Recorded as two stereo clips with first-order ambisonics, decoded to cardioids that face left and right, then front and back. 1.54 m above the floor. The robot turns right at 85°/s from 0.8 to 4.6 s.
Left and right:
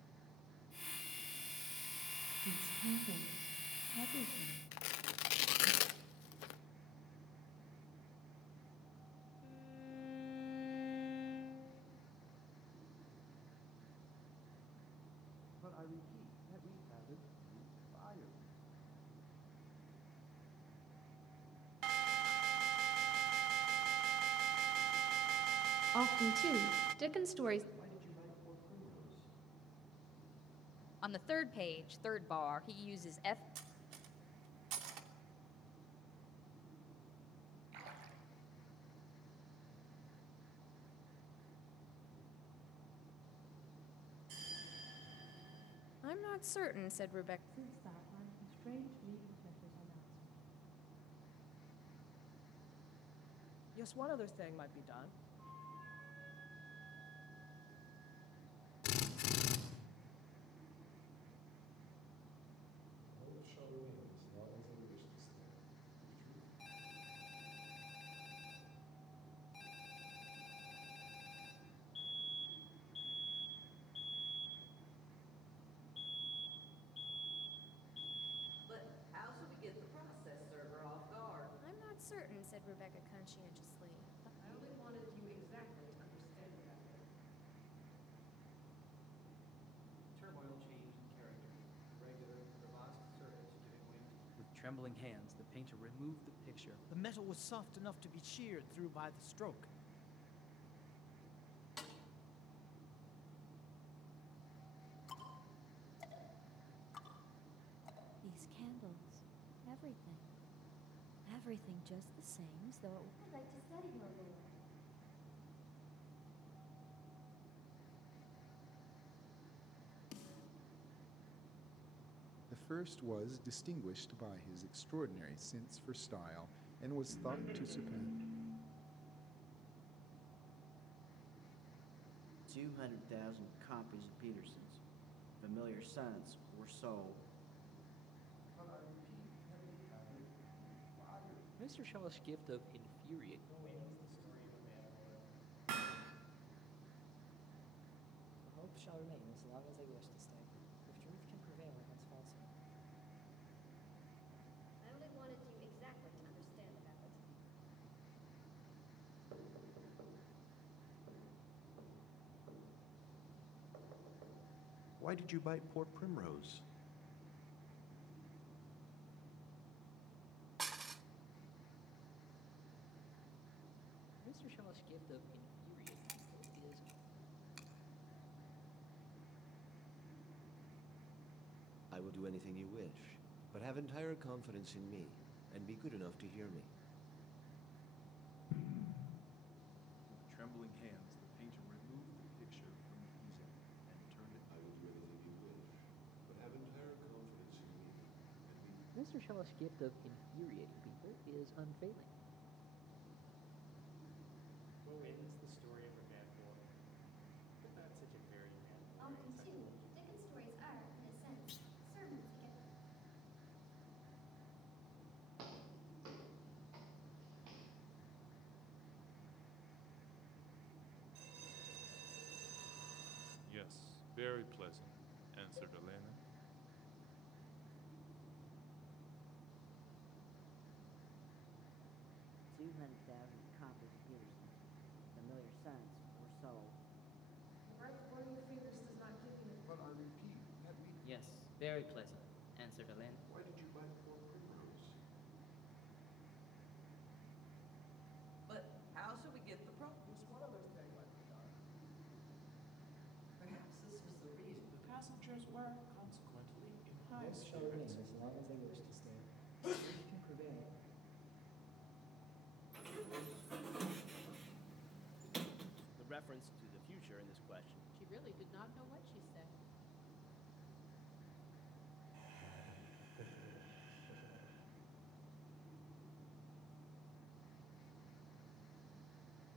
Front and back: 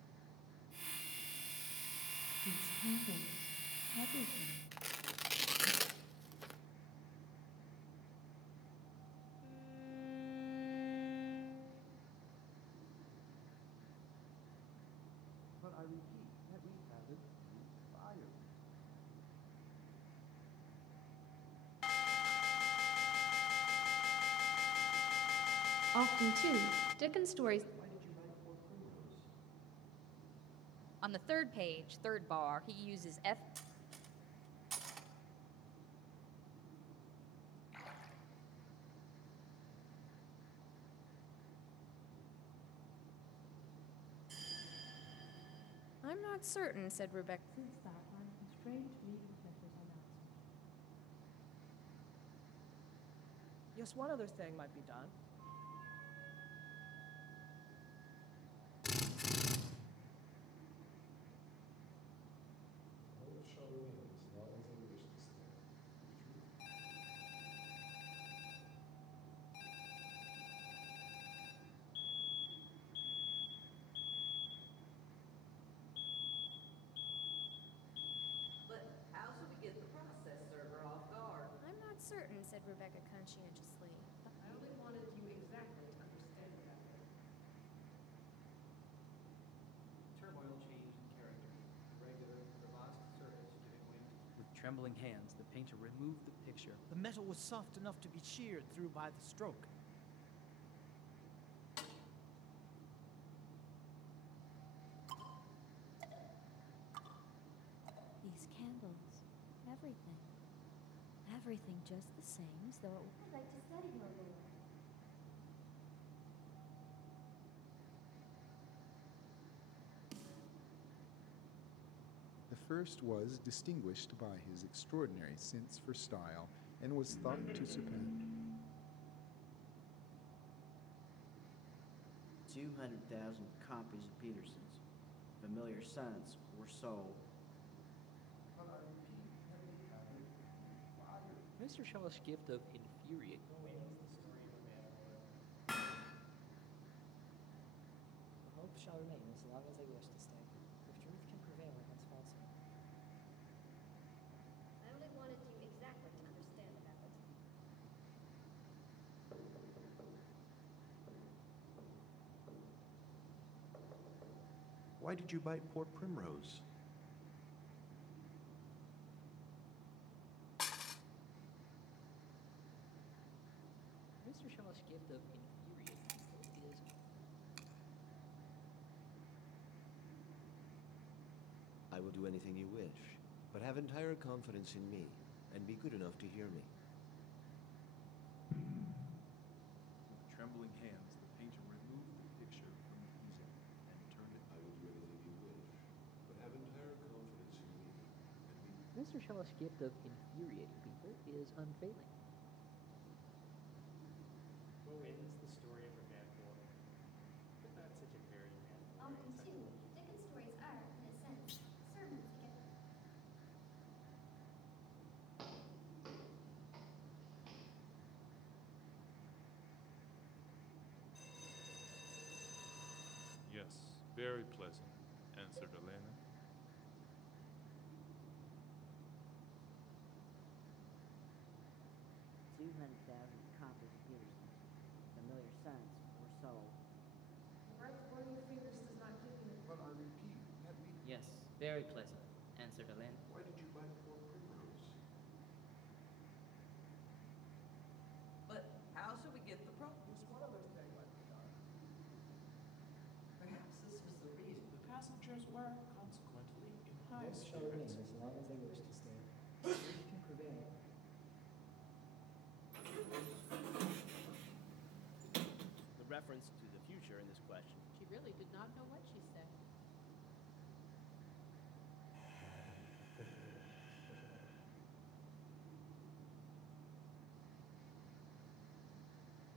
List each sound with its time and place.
2.5 s a woman speaking: 105° right, 2.0 m; by 5.7 s 80° left, 2.0 m
4.7 s tearing paper: 95° left, 0.9 m
9.4 s a violin: 45° left, 1.3 m
15.6 s a man speaking: 165° right, 1.4 m
21.8 s an alarm: 55° right, 0.8 m
25.9 s a woman speaking: 160° right, 1.3 m
27.7 s a man speaking: 160° right, 8 m
31.0 s a woman speaking: 150° left, 0.6 m
33.5 s cutlery clinking: 115° right, 2.5 m
37.7 s a splash: 85° right, 4 m
44.3 s a bell: 115° right, 9.5 m
46.0 s a woman speaking: 55° left, 0.5 m
47.5 s a woman speaking: 35° right, 2.5 m
53.8 s a woman speaking: 125° left, 0.6 m
55.4 s a flute: 165° right, 6.5 m
58.8 s a drill: 75° left, 3 m
63.0 s a man speaking: 80° right, 9 m
66.6 s a ringtone: 5° right, 7 m
72.0 s a fire alarm: 5° left, 7 m
78.7 s a woman speaking: 150° right, 4.5 m
81.6 s a woman speaking: 25° left, 1.5 m
84.4 s a woman speaking: 20° right, 10 m
90.1 s a man speaking: 30° right, 7 m
94.4 s a man speaking: straight ahead, 1.1 m
96.9 s a man speaking: 130° left, 0.7 m
101.8 s a snare drum: 5° left, 3.5 m
105.1 s ticking: 160° left, 9 m
108.2 s a woman speaking: 40° right, 0.6 m
113.2 s a woman speaking: straight behind, 3 m
120.1 s a snare drum: 125° left, 3.5 m
122.5 s a man speaking: 10° right, 0.7 m
127.1 s laughter: 50° right, 4 m
132.5 s a man speaking: 85° right, 1.5 m
138.5 s a man speaking: 20° right, 9 m
141.6 s a man speaking: 155° right, 0.9 m
143.5 s a man speaking: 160° left, 8 m
145.7 s hammering: 85° right, 4 m
148.4 s a man speaking: 150° right, 1.6 m
154.8 s a woman speaking: 155° right, 6 m
159.3 s knocking: 105° right, 5 m
165.0 s a man speaking: 90° left, 1.1 m
170.6 s dishes clattering: 35° right, 0.5 m
174.2 s a man speaking: 50° left, 2 m
175.9 s a camera shutter: 160° right, 2.5 m
181.9 s a man speaking: 15° right, 1.0 m
188.5 s an explosion: 70° left, 0.8 m
190.1 s a man speaking: 20° left, 2 m
194.5 s a man speaking: 70° right, 5.5 m
198.9 s a man speaking: 115° right, 0.5 m
204.8 s a man speaking: 90° right, 4.5 m
209.0 s a woman speaking: 60° right, 9 m
211.5 s a clunk: 30° left, 3.5 m
215.4 s footsteps: 115° right, 7 m; by 217.7 s 130° right, 6.5 m
221.2 s a bell: 85° right, 2.5 m
223.5 s a man speaking: 90° right, 0.8 m
225.6 s a cowbell: 130° left, 2.5 m
232.5 s a man speaking: 140° right, 0.8 m
237.7 s a woman speaking: 135° right, 8.5 m
239.6 s a man speaking: 105° left, 2.5 m
241.0 s a man speaking: 135° left, 1.5 m
243.3 s a man speaking: 90° right, 6 m
248.5 s a woman speaking: 45° right, 3.5 m
250.0 s a woman speaking: 170° left, 8 m
253.4 s a woman speaking: 20° right, 10 m
254.7 s a woman speaking: 55° right, 5 m
257.1 s a man speaking: 100° right, 3 m
259.6 s a sneeze: 145° left, 1.3 m
262.7 s a sliding door: 165° right, 1.1 m
266.0 s a man speaking: 5° left, 0.8 m
267.9 s a woman speaking: 20° left, 2.5 m
272.1 s laughter: 85° right, 5.5 m